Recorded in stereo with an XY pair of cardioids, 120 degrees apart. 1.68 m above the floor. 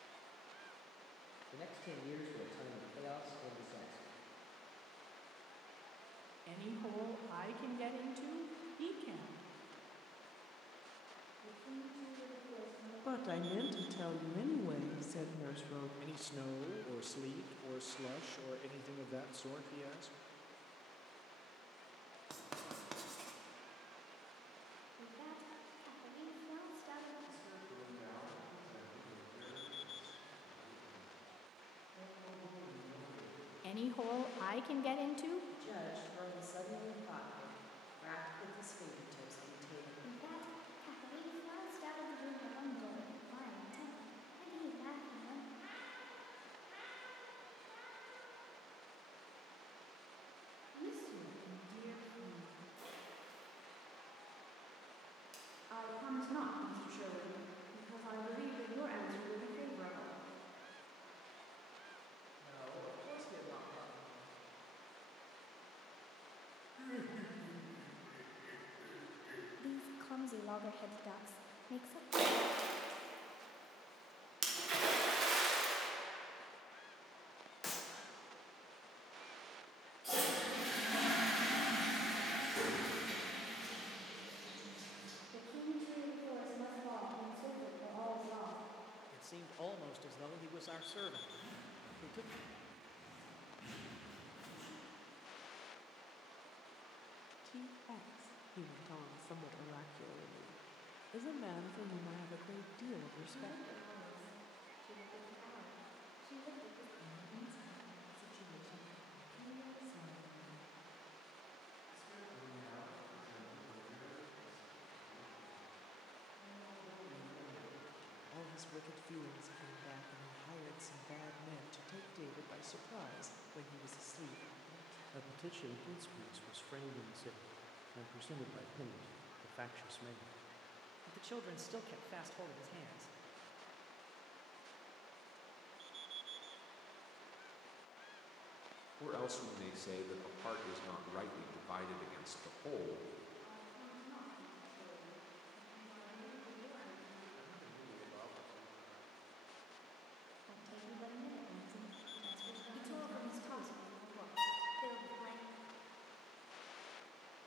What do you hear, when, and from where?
1.5 s a man speaking: 45° left, 0.9 m
6.5 s a woman speaking: 50° right, 0.9 m
11.4 s a woman speaking: 50° right, 3 m
13.0 s a woman speaking: 30° left, 0.8 m
16.0 s a man speaking: 5° left, 0.7 m
22.3 s writing: 25° right, 1.1 m
25.0 s a woman speaking: 70° right, 1.3 m
27.3 s a man speaking: 45° right, 2.5 m
33.6 s a woman speaking: 50° left, 0.5 m
35.5 s a woman speaking: 45° left, 1.8 m
40.0 s a woman speaking: 35° left, 1.7 m
45.5 s a cat meowing: 10° right, 3 m
50.7 s a woman speaking: 65° right, 1.6 m
52.8 s a splash: 30° right, 2.5 m
55.7 s a woman speaking: 40° right, 1.4 m
62.4 s a woman speaking: 30° right, 2.5 m
66.8 s laughter: 5° left, 2.5 m
69.6 s a woman speaking: 45° left, 0.5 m
72.1 s a splash: 50° right, 1.6 m
77.6 s a clap: 20° left, 1.0 m
80.0 s a toilet flushing: 15° right, 2.5 m
85.3 s a woman speaking: 65° right, 1.4 m
89.1 s a man speaking: 25° left, 0.6 m
91.2 s a zipper: straight ahead, 2 m
97.4 s a woman speaking: 45° left, 0.6 m
103.3 s a woman speaking: 5° right, 1.5 m
107.0 s a woman speaking: 45° left, 1.6 m
111.9 s a man speaking: 30° left, 4 m
118.3 s a woman speaking: 30° left, 0.9 m
125.1 s a man speaking: 15° right, 0.7 m
131.1 s a man speaking: 30° right, 0.8 m
139.0 s a man speaking: 30° left, 1.0 m
143.4 s a woman speaking: 25° left, 2.0 m
147.4 s a man speaking: 65° right, 1.2 m
150.5 s a woman speaking: 50° right, 1.2 m
152.7 s a woman speaking: 50° left, 1.3 m
154.4 s a violin: 35° left, 1.2 m